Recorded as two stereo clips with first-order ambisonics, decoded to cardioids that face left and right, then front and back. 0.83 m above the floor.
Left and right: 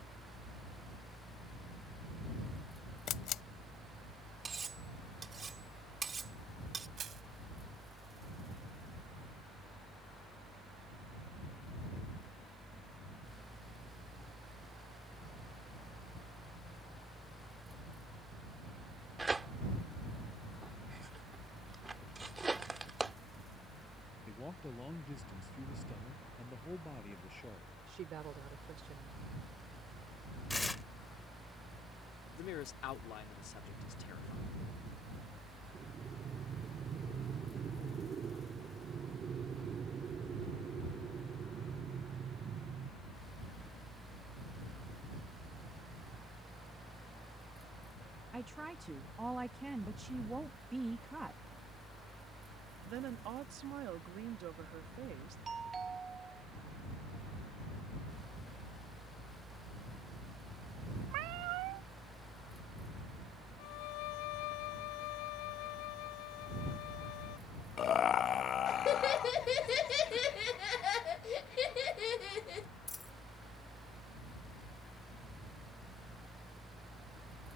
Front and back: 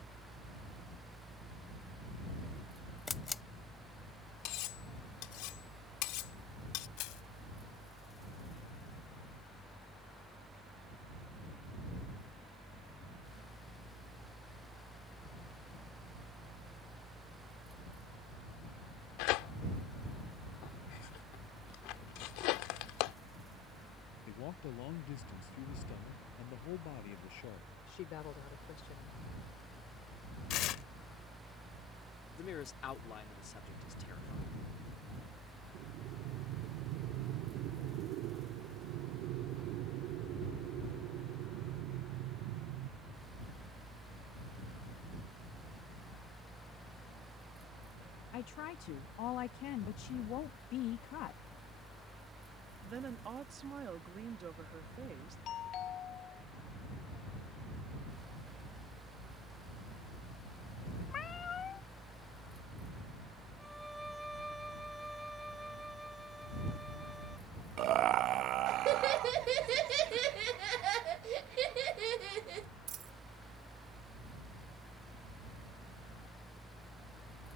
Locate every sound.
3.1 s a camera shutter: 70° left
4.5 s cutlery clinking: 20° right
7.0 s crushing: 25° right
19.2 s tearing paper: 10° right
24.3 s a man speaking: 5° left
27.9 s a woman speaking: 35° right
30.5 s tearing paper: 10° left
32.4 s a man speaking: 55° left
35.7 s breathing: 155° right
48.3 s a woman speaking: 10° right
52.8 s a woman speaking: 120° right
55.5 s a doorbell: 25° right
61.1 s a cat meowing: 65° right
63.6 s a violin: 90° left
67.8 s laughter: 145° left
72.9 s a dropped coin: 165° left